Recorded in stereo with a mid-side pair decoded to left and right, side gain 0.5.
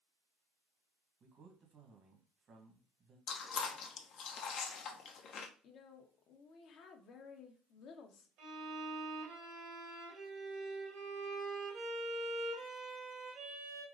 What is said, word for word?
We quote the following from the... You know, we have very little...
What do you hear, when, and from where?
1.2 s a man speaking: 50° right, 1.8 m
3.3 s chewing: 60° left, 1.1 m
5.6 s a woman speaking: 60° left, 1.2 m
8.4 s a violin: 70° right, 2.5 m